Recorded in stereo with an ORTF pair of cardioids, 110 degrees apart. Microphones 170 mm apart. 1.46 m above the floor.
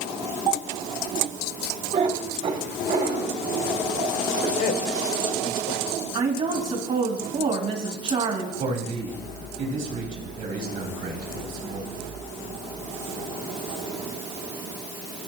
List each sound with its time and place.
1.9 s a cat meowing: 45° right, 2.5 m; by 4.5 s 60° right, 3.5 m
4.6 s a man speaking: 60° left, 1.3 m
6.1 s a woman speaking: 45° right, 2.5 m
8.6 s a man speaking: 55° right, 3.5 m